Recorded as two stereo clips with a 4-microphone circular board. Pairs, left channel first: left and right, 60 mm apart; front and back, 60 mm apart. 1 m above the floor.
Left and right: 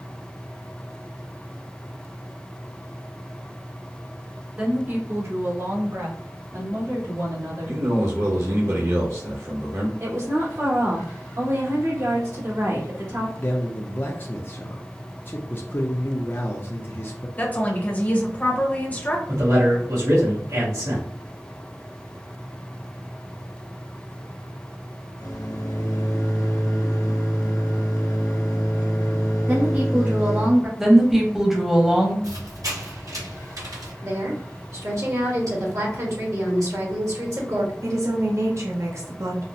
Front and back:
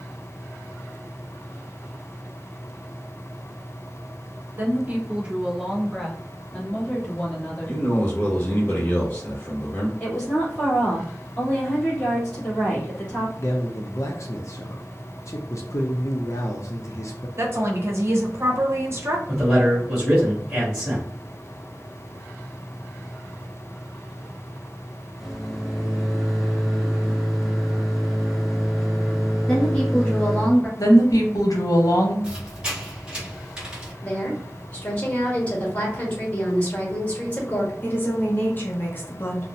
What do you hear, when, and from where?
4.6 s a woman speaking: 150° right, 0.8 m; by 7.8 s 70° right, 2.0 m
7.7 s a man speaking: 55° right, 1.1 m
10.0 s a woman speaking: 80° right, 1.7 m
13.4 s a man speaking: 35° left, 0.5 m
17.4 s a woman speaking: 145° left, 0.9 m
19.3 s a man speaking: 95° right, 1.9 m
25.2 s a microwave: 100° left, 0.8 m
29.5 s a woman speaking: 55° right, 0.7 m
30.8 s a woman speaking: 5° right, 0.9 m
32.2 s a squeak: 105° right, 0.8 m
34.0 s a woman speaking: 65° right, 1.4 m
37.8 s a woman speaking: 55° right, 0.6 m